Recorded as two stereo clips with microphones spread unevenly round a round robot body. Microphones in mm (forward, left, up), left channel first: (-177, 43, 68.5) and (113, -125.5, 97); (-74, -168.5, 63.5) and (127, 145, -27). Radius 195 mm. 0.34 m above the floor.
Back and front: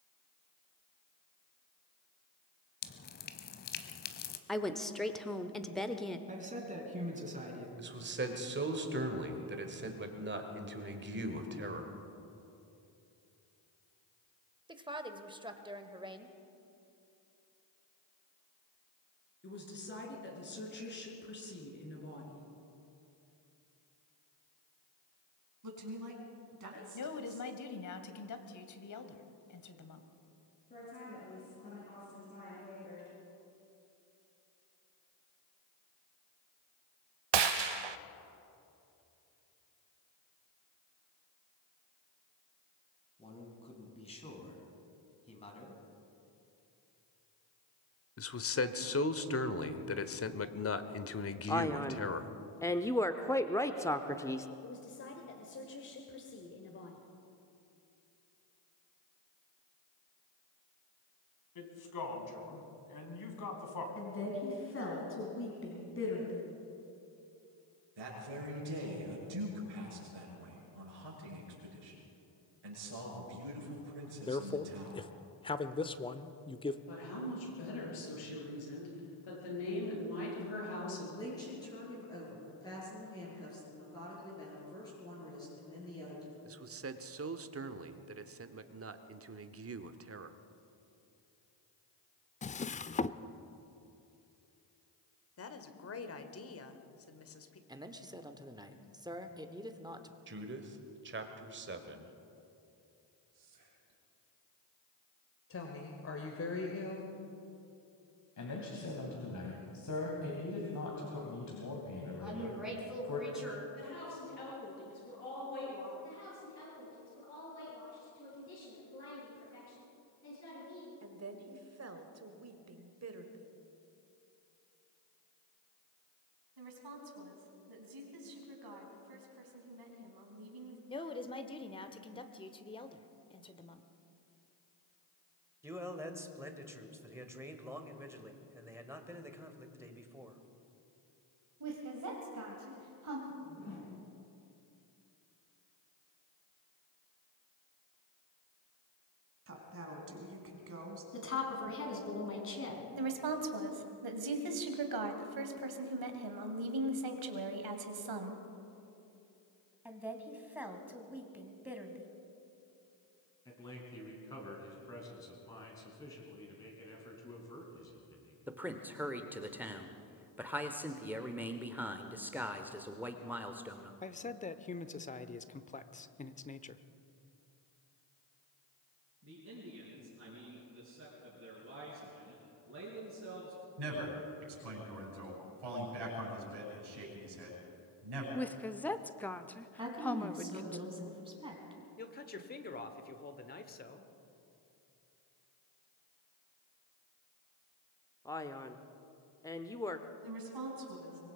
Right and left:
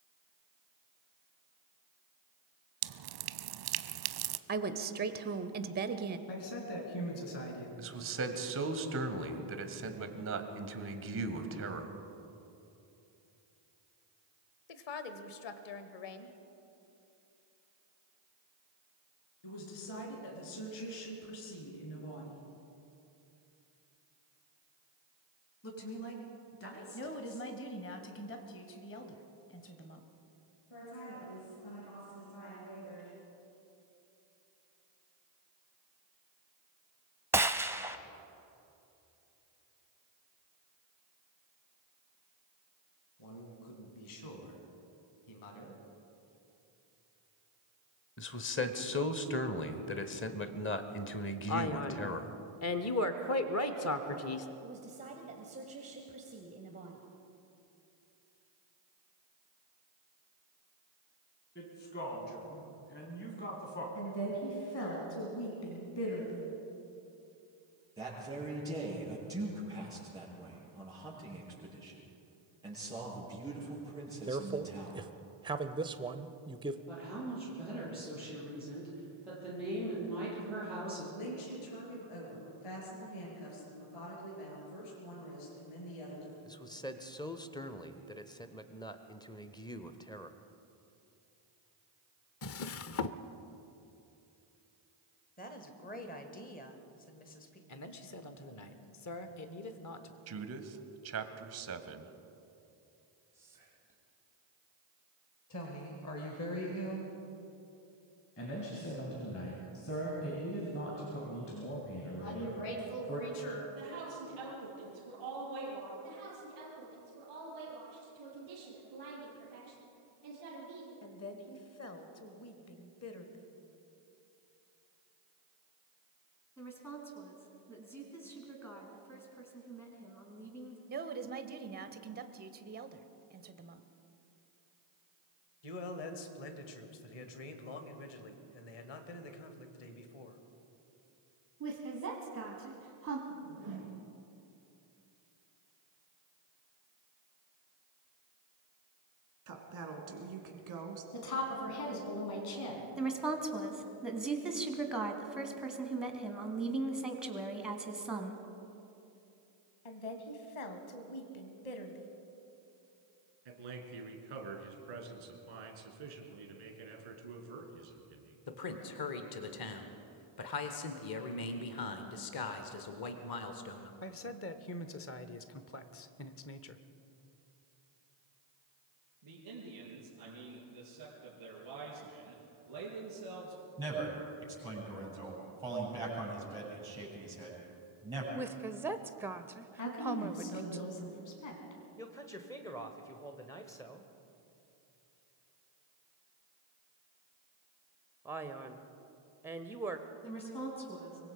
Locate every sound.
2.8 s dripping: 85° left, 0.7 m
4.5 s a woman speaking: 70° left, 1.0 m
6.3 s a man speaking: 100° right, 4.5 m
7.8 s a man speaking: 25° left, 2 m
14.7 s a woman speaking: 110° right, 1.5 m
19.4 s a woman speaking: 150° right, 4.5 m
25.6 s a woman speaking: 65° right, 5 m
26.9 s a woman speaking: 175° left, 2 m
30.7 s a woman speaking: 145° right, 8 m
37.3 s a gunshot: 25° right, 0.5 m
43.2 s a man speaking: 140° right, 3.5 m
48.2 s a man speaking: 175° left, 1.2 m
51.5 s a man speaking: 150° right, 0.9 m
54.6 s a woman speaking: 110° left, 1.6 m
61.5 s a man speaking: 165° left, 4 m
64.0 s a woman speaking: 160° right, 3.5 m
68.0 s a man speaking: 20° right, 7 m
74.3 s a man speaking: 95° left, 0.9 m
76.9 s a woman speaking: 145° left, 8.5 m
81.2 s a woman speaking: 130° right, 7 m
86.5 s a man speaking: 30° right, 1.1 m
92.4 s a drawer: 170° right, 0.6 m
95.4 s a woman speaking: 165° left, 1.8 m
97.7 s a man speaking: 105° right, 1.4 m
100.3 s a man speaking: 25° left, 1.6 m
103.3 s whispering: 15° right, 3 m
105.5 s a woman speaking: 175° right, 2.0 m
108.4 s a man speaking: 175° left, 3 m
112.2 s a woman speaking: 120° right, 5 m
113.8 s a woman speaking: 85° left, 8.5 m
116.0 s a woman speaking: 95° left, 8.5 m
121.0 s a woman speaking: 70° right, 1.9 m
126.6 s a woman speaking: 35° right, 4 m
130.9 s a woman speaking: 85° left, 1.3 m
135.6 s a man speaking: 115° right, 2 m
141.6 s a woman speaking: 10° left, 2 m
143.3 s a whoosh: 85° left, 3.5 m
149.5 s a woman speaking: 25° left, 3 m
151.1 s a woman speaking: 160° right, 4 m
153.0 s a woman speaking: 25° right, 2 m
159.8 s a woman speaking: 115° right, 2.5 m
163.4 s a man speaking: 70° left, 3.5 m
168.5 s a man speaking: 120° right, 1.3 m
174.0 s a man speaking: 175° right, 1.0 m
179.2 s a man speaking: 25° left, 5 m
183.8 s a man speaking: 20° right, 8.5 m
188.3 s a woman speaking: 85° left, 0.8 m
189.8 s a woman speaking: 105° right, 4.5 m
192.0 s a man speaking: 140° left, 1.6 m
198.2 s a man speaking: 95° left, 1.1 m
200.2 s a woman speaking: 45° right, 4 m